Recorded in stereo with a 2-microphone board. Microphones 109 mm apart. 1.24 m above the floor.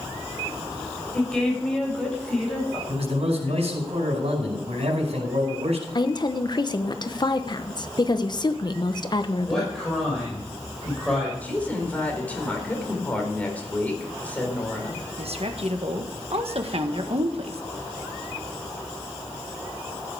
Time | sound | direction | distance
1.1 | a woman speaking | 10° left (ahead or behind) | 6 m
2.9 | a man speaking | 75° right (ahead or behind) | 4.5 m
6.0 | a woman speaking | 40° left (ahead or behind) | 1.0 m
9.5 | a man speaking | 5° left (ahead or behind) | 4.5 m
11.4 | a woman speaking | 15° left (ahead or behind) | 4 m
15.2 | a woman speaking | 65° right (ahead or behind) | 1.5 m